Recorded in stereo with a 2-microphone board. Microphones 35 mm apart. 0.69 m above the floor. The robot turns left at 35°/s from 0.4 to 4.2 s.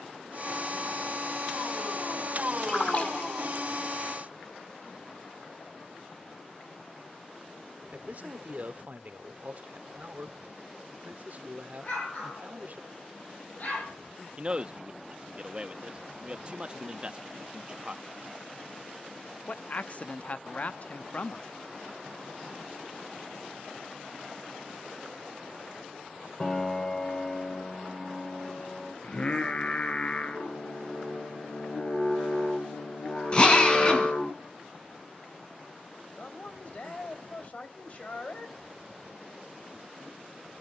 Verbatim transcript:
This idea of finding a lost power, Princess laughed and found it. He knows we wouldn't let him get away with it. We have too much of an investment in future contracts. What accident hath wrapped him from her? Someone's dead for certain sure.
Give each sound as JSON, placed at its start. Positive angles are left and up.
{"t": 2.7, "sound": "a splash", "side_deg": 30, "distance_m": 1.7}
{"t": 7.9, "sound": "a man speaking", "side_deg": -50, "distance_m": 1.7}
{"t": 11.8, "sound": "an explosion", "side_deg": 55, "distance_m": 7.0}
{"t": 14.4, "sound": "a man speaking", "side_deg": -30, "distance_m": 0.5}
{"t": 19.5, "sound": "a man speaking", "side_deg": 40, "distance_m": 0.6}
{"t": 26.4, "sound": "a piano", "side_deg": 30, "distance_m": 3.5}
{"t": 29.0, "sound": "singing", "side_deg": 35, "distance_m": 3.0}
{"t": 33.3, "sound": "a drill", "side_deg": 25, "distance_m": 3.0}
{"t": 36.2, "sound": "a man speaking", "side_deg": 40, "distance_m": 3.0}